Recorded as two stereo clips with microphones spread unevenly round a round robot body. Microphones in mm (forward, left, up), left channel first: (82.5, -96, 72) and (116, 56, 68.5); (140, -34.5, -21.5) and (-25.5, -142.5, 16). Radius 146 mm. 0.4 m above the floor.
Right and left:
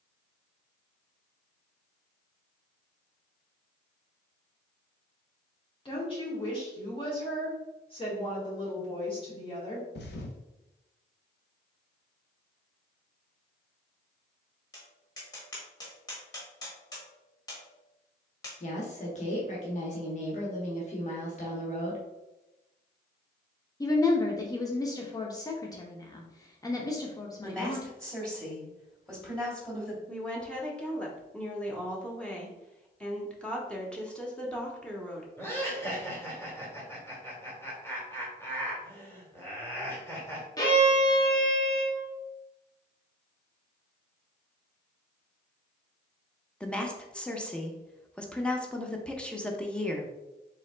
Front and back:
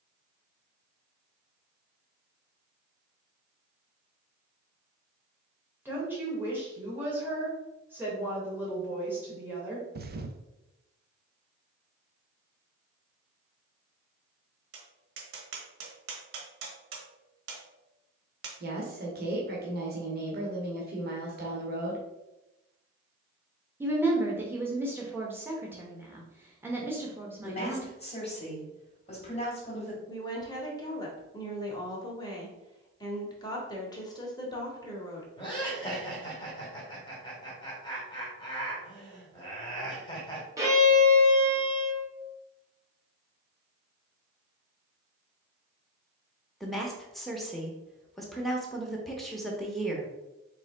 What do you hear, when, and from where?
5.8 s a woman speaking: 60° right, 1.7 m
9.9 s a thud: 105° right, 0.6 m
14.7 s tapping: 165° right, 0.9 m
18.6 s a woman speaking: 115° right, 1.1 m
23.8 s a woman speaking: 55° right, 0.8 m
27.4 s a woman speaking: 15° right, 2 m
30.1 s a woman speaking: 20° right, 1.1 m
35.4 s laughter: 30° right, 2 m
40.6 s a violin: 70° right, 1.5 m
46.6 s a woman speaking: 25° right, 0.8 m